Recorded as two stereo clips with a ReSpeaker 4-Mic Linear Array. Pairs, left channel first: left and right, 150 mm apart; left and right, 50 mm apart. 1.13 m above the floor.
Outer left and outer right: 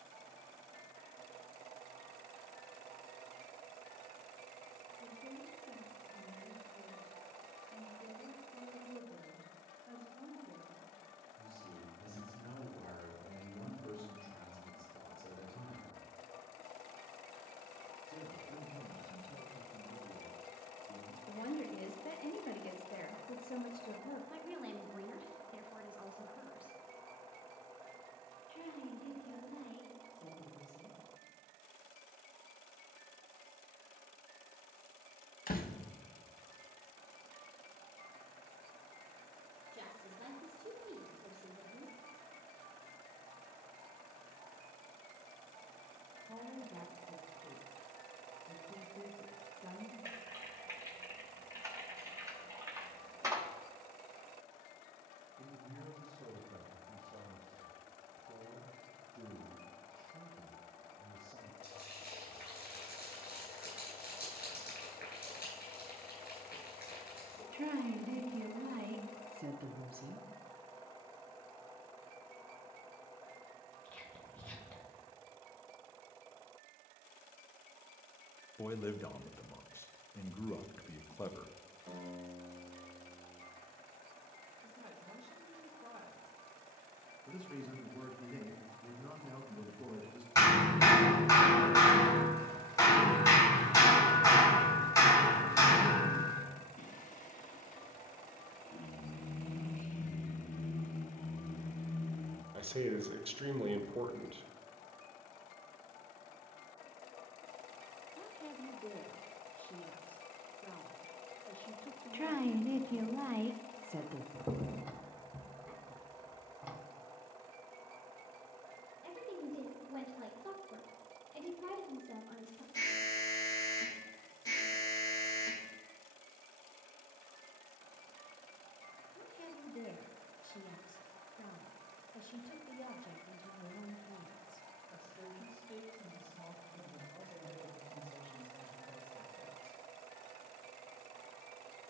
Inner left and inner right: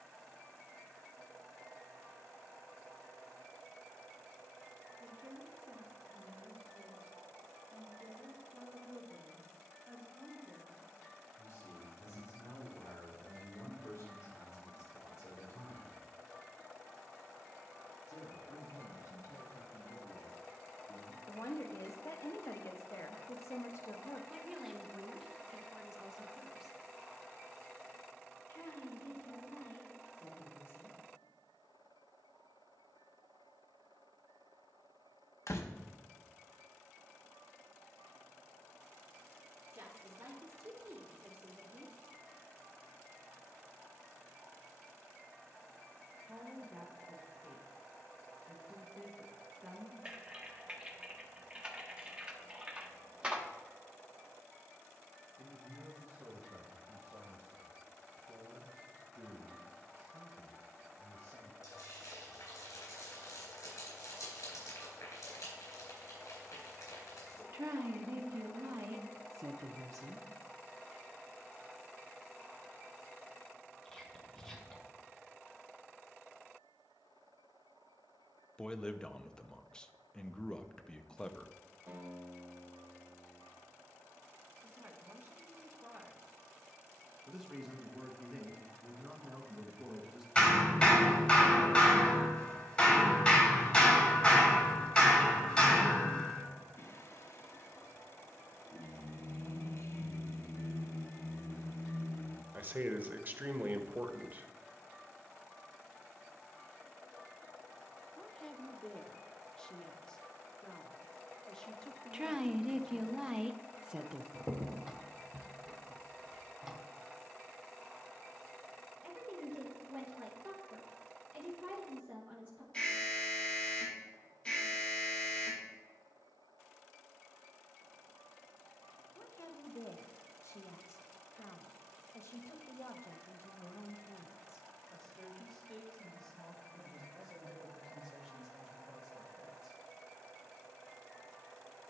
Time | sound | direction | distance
5.0 | a woman speaking | 40° right (ahead or behind) | 3 m
11.4 | a man speaking | 65° left (ahead or behind) | 4 m
18.1 | a man speaking | 80° left | 1.6 m
21.3 | a woman speaking | 65° left (ahead or behind) | 0.9 m
24.3 | a woman speaking | 10° right (ahead or behind) | 0.9 m
28.5 | a woman speaking | 50° left (ahead or behind) | 3.5 m
35.5 | a door slam | 60° left (ahead or behind) | 0.8 m
39.7 | a woman speaking | 70° right (ahead or behind) | 2.5 m
46.2 | a woman speaking | 25° right (ahead or behind) | 1.2 m
50.0 | typing on a keyboard | 20° right (ahead or behind) | 1.2 m
55.4 | a man speaking | 55° right (ahead or behind) | 1.2 m
61.6 | frying | 85° left | 4 m
67.5 | a woman speaking | 70° right (ahead or behind) | 0.7 m
73.8 | whispering | 10° left (ahead or behind) | 2 m
78.6 | a man speaking | 15° left (ahead or behind) | 0.5 m
81.9 | a guitar | 45° right (ahead or behind) | 2.5 m
84.6 | a woman speaking | 40° right (ahead or behind) | 1.5 m
87.3 | a man speaking | 5° right (ahead or behind) | 1.4 m
90.3 | hammering | 20° left (ahead or behind) | 3 m
96.8 | singing | 55° left (ahead or behind) | 0.5 m
102.5 | a man speaking | 40° right (ahead or behind) | 0.7 m
108.2 | a woman speaking | 10° left (ahead or behind) | 0.6 m
112.1 | a woman speaking | 15° right (ahead or behind) | 0.5 m
114.3 | a crack | 10° right (ahead or behind) | 0.9 m
119.0 | a woman speaking | 30° right (ahead or behind) | 1.2 m
122.7 | an alarm | 20° left (ahead or behind) | 2 m
129.2 | a woman speaking | 55° left (ahead or behind) | 0.8 m
134.9 | a woman speaking | 10° left (ahead or behind) | 1.8 m
136.7 | a man speaking | 10° right (ahead or behind) | 2 m